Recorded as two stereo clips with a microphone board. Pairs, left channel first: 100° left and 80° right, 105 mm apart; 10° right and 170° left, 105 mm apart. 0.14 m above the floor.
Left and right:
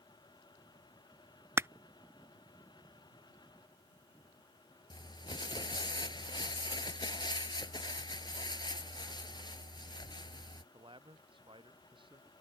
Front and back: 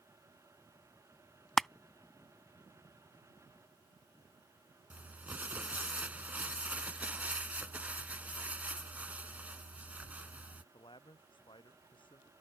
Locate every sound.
1.6 s crushing: 95° right
4.9 s crumpling: 100° left
10.7 s a man speaking: 45° right